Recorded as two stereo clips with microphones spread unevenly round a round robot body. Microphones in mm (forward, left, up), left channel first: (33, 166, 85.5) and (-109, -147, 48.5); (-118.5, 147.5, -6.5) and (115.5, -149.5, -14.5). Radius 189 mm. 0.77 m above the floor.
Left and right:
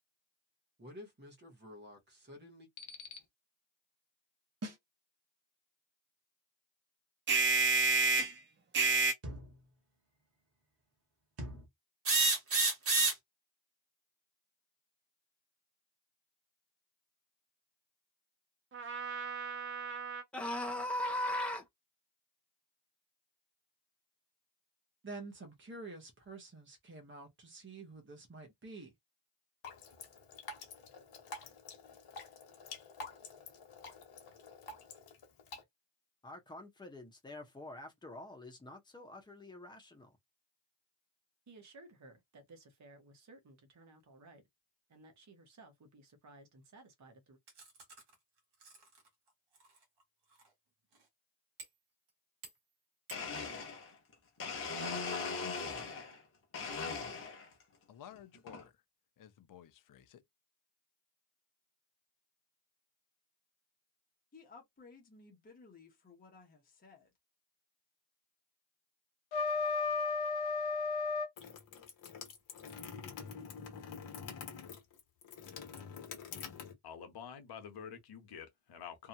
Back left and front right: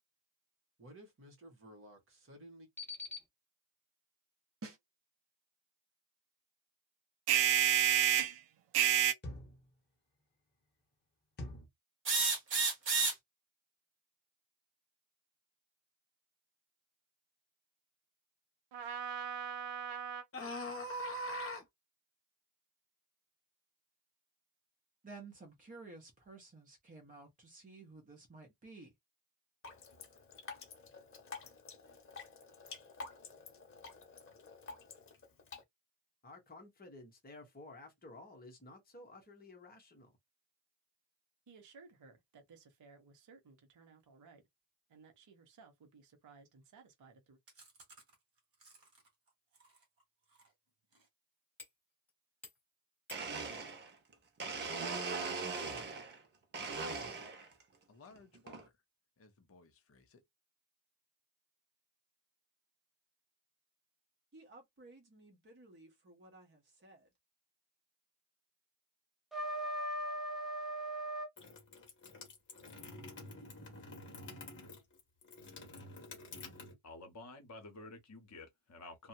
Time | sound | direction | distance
0.8 | a man speaking | 85° right | 1.0 m
2.8 | an alarm clock | 45° left | 0.8 m
4.6 | a snare drum | 95° right | 0.9 m
7.3 | an alarm | 65° right | 0.5 m
9.2 | a thud | 165° right | 0.8 m
12.1 | a drill | 100° right | 1.2 m
18.7 | a trumpet | 65° right | 0.6 m
20.3 | a scream | 160° left | 1.1 m
25.0 | a woman speaking | 105° right | 0.7 m
29.6 | dripping | 75° left | 0.8 m
36.2 | a man speaking | 140° left | 0.8 m
41.5 | a woman speaking | 90° right | 0.8 m
47.5 | chewing | 110° right | 1.5 m
51.6 | hammering | 145° right | 1.2 m
53.1 | a blender | 10° left | 0.6 m
57.9 | a man speaking | 80° left | 0.6 m
64.3 | a woman speaking | straight ahead | 1.0 m
69.3 | a trumpet | 40° left | 0.5 m
71.4 | dripping | 75° left | 1.1 m
76.8 | a man speaking | 80° left | 0.9 m